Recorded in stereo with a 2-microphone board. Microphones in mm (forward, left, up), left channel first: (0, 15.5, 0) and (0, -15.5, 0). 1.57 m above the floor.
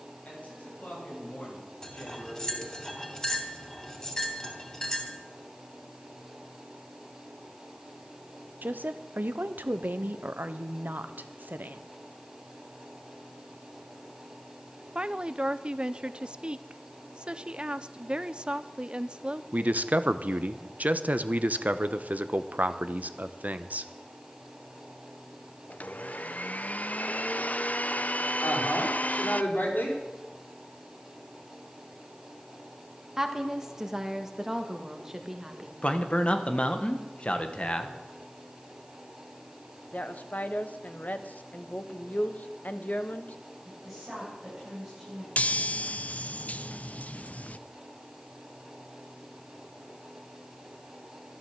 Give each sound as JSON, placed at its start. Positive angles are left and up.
{"t": 0.2, "sound": "a man speaking", "side_deg": 45, "distance_m": 7.5}
{"t": 1.8, "sound": "cutlery clinking", "side_deg": 25, "distance_m": 3.0}
{"t": 8.6, "sound": "a woman speaking", "side_deg": -80, "distance_m": 0.9}
{"t": 14.9, "sound": "a woman speaking", "side_deg": -30, "distance_m": 0.6}
{"t": 19.5, "sound": "a man speaking", "side_deg": -60, "distance_m": 0.8}
{"t": 25.7, "sound": "a blender", "side_deg": 55, "distance_m": 0.6}
{"t": 28.4, "sound": "a woman speaking", "side_deg": 85, "distance_m": 4.0}
{"t": 33.2, "sound": "a woman speaking", "side_deg": -10, "distance_m": 1.6}
{"t": 35.8, "sound": "a man speaking", "side_deg": 35, "distance_m": 1.4}
{"t": 39.9, "sound": "a woman speaking", "side_deg": 65, "distance_m": 1.1}
{"t": 43.6, "sound": "a woman speaking", "side_deg": -20, "distance_m": 10.0}
{"t": 45.4, "sound": "a chime", "side_deg": 45, "distance_m": 0.6}